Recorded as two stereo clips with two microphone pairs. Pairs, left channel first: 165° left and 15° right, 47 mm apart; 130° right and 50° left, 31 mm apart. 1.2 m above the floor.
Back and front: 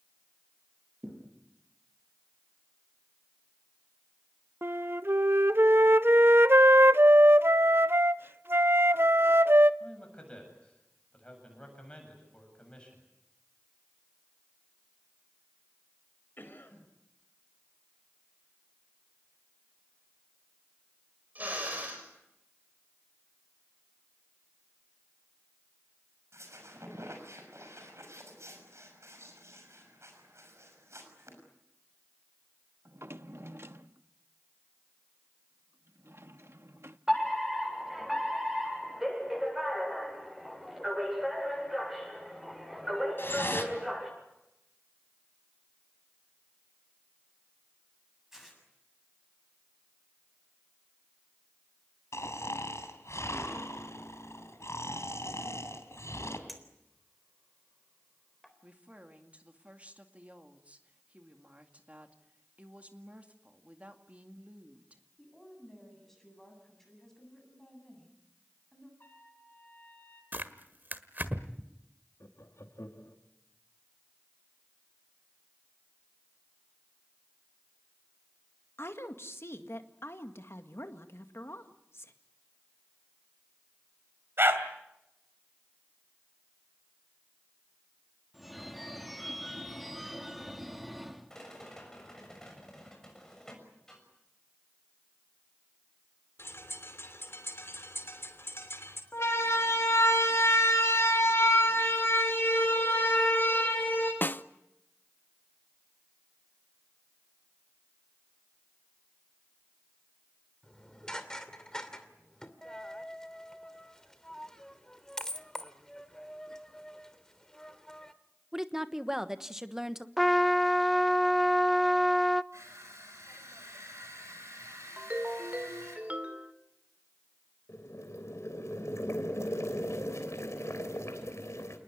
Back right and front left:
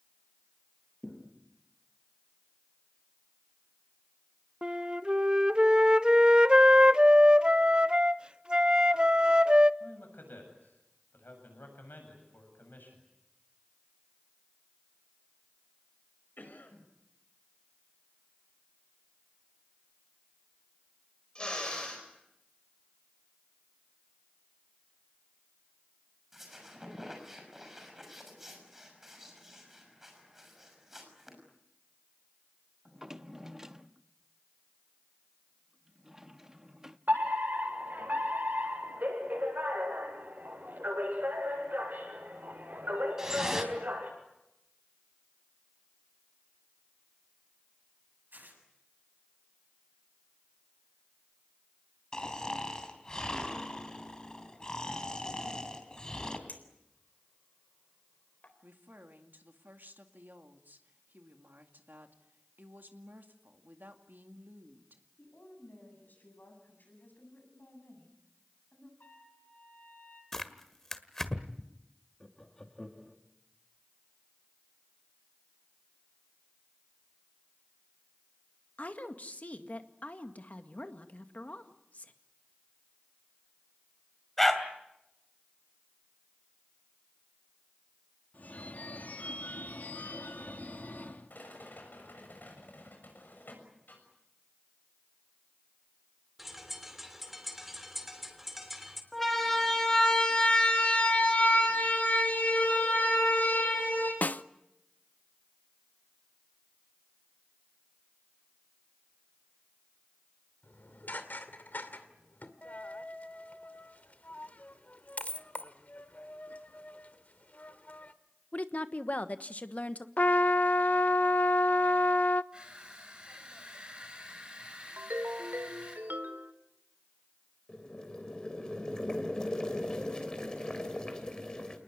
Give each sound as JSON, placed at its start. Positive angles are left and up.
{"t": 1.0, "sound": "a thud", "azimuth_deg": -70, "distance_m": 7.0}
{"t": 4.6, "sound": "a flute", "azimuth_deg": 0, "distance_m": 0.6}
{"t": 9.8, "sound": "a man speaking", "azimuth_deg": -125, "distance_m": 7.5}
{"t": 16.4, "sound": "a cough", "azimuth_deg": -145, "distance_m": 5.0}
{"t": 21.4, "sound": "a drill", "azimuth_deg": -70, "distance_m": 7.0}
{"t": 26.3, "sound": "a squeak", "azimuth_deg": -30, "distance_m": 6.0}
{"t": 32.9, "sound": "a drawer", "azimuth_deg": -25, "distance_m": 0.9}
{"t": 37.1, "sound": "a fire alarm", "azimuth_deg": 70, "distance_m": 8.5}
{"t": 43.2, "sound": "dripping", "azimuth_deg": 125, "distance_m": 4.0}
{"t": 48.3, "sound": "tearing paper", "azimuth_deg": 70, "distance_m": 7.5}
{"t": 52.1, "sound": "snoring", "azimuth_deg": 165, "distance_m": 3.0}
{"t": 56.5, "sound": "a clink", "azimuth_deg": -105, "distance_m": 4.0}
{"t": 58.6, "sound": "a woman speaking", "azimuth_deg": 45, "distance_m": 2.0}
{"t": 65.2, "sound": "a woman speaking", "azimuth_deg": -110, "distance_m": 8.0}
{"t": 69.0, "sound": "a trumpet", "azimuth_deg": -145, "distance_m": 5.0}
{"t": 70.3, "sound": "tearing paper", "azimuth_deg": -55, "distance_m": 1.6}
{"t": 72.2, "sound": "laughter", "azimuth_deg": 160, "distance_m": 3.0}
{"t": 78.8, "sound": "a woman speaking", "azimuth_deg": -165, "distance_m": 1.9}
{"t": 84.4, "sound": "a dog barking", "azimuth_deg": -50, "distance_m": 2.5}
{"t": 88.3, "sound": "a phone ringing", "azimuth_deg": -100, "distance_m": 1.5}
{"t": 91.3, "sound": "a rattle", "azimuth_deg": -115, "distance_m": 6.5}
{"t": 96.4, "sound": "a bird", "azimuth_deg": 135, "distance_m": 3.0}
{"t": 99.1, "sound": "a siren", "azimuth_deg": 145, "distance_m": 3.5}
{"t": 104.2, "sound": "a snare drum", "azimuth_deg": -150, "distance_m": 0.7}
{"t": 110.6, "sound": "dishes clattering", "azimuth_deg": -115, "distance_m": 2.5}
{"t": 112.6, "sound": "a dropped coin", "azimuth_deg": -115, "distance_m": 1.3}
{"t": 118.5, "sound": "a woman speaking", "azimuth_deg": -90, "distance_m": 1.2}
{"t": 120.2, "sound": "a trumpet", "azimuth_deg": -105, "distance_m": 0.7}
{"t": 122.5, "sound": "crushing", "azimuth_deg": -10, "distance_m": 6.0}
{"t": 125.0, "sound": "a ringtone", "azimuth_deg": 45, "distance_m": 2.0}
{"t": 127.7, "sound": "boiling", "azimuth_deg": 165, "distance_m": 3.0}